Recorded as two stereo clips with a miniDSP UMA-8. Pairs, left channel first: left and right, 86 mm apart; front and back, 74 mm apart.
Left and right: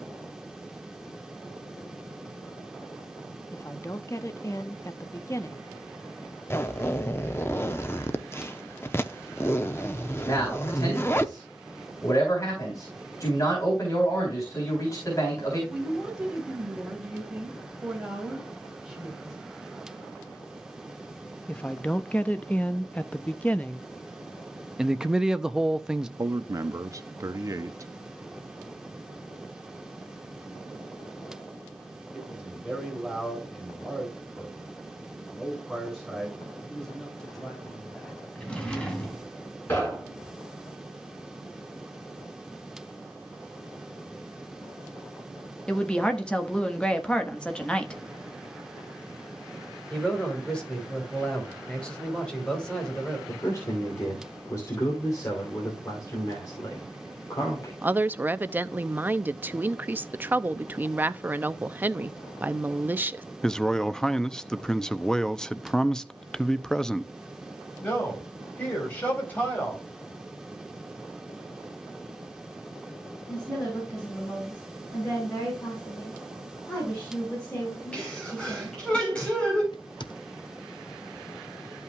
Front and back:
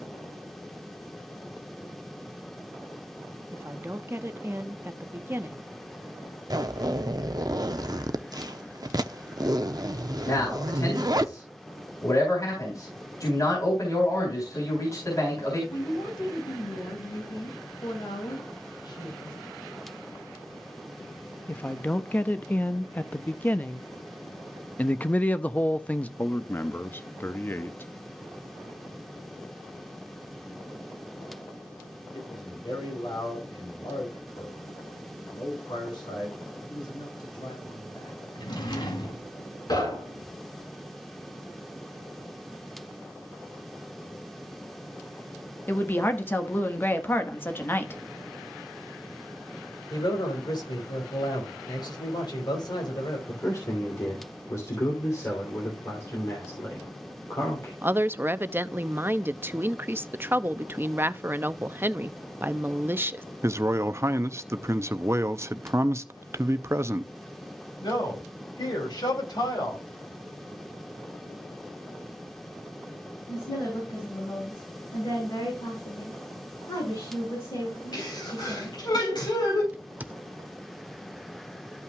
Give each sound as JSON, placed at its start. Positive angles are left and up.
{"t": 3.5, "sound": "a woman speaking", "azimuth_deg": 135, "distance_m": 0.9}
{"t": 6.5, "sound": "a zipper", "azimuth_deg": 150, "distance_m": 0.7}
{"t": 10.2, "sound": "a man speaking", "azimuth_deg": 40, "distance_m": 4.5}
{"t": 15.7, "sound": "a woman speaking", "azimuth_deg": -10, "distance_m": 4.0}
{"t": 21.5, "sound": "a woman speaking", "azimuth_deg": 35, "distance_m": 0.5}
{"t": 24.8, "sound": "a man speaking", "azimuth_deg": -20, "distance_m": 0.5}
{"t": 26.2, "sound": "a man speaking", "azimuth_deg": -55, "distance_m": 0.6}
{"t": 32.1, "sound": "a man speaking", "azimuth_deg": -5, "distance_m": 6.0}
{"t": 36.7, "sound": "a man speaking", "azimuth_deg": 5, "distance_m": 4.0}
{"t": 38.4, "sound": "a drawer", "azimuth_deg": 10, "distance_m": 2.5}
{"t": 39.7, "sound": "knocking", "azimuth_deg": 25, "distance_m": 5.5}
{"t": 45.7, "sound": "a woman speaking", "azimuth_deg": 25, "distance_m": 1.1}
{"t": 49.9, "sound": "a man speaking", "azimuth_deg": 10, "distance_m": 4.0}
{"t": 53.3, "sound": "a man speaking", "azimuth_deg": 45, "distance_m": 2.5}
{"t": 57.8, "sound": "a woman speaking", "azimuth_deg": -140, "distance_m": 0.6}
{"t": 63.4, "sound": "a man speaking", "azimuth_deg": 170, "distance_m": 0.6}
{"t": 67.8, "sound": "a man speaking", "azimuth_deg": 20, "distance_m": 5.0}
{"t": 73.3, "sound": "a woman speaking", "azimuth_deg": 20, "distance_m": 6.0}
{"t": 77.9, "sound": "a sneeze", "azimuth_deg": 10, "distance_m": 4.0}
{"t": 79.7, "sound": "a crack", "azimuth_deg": 115, "distance_m": 0.7}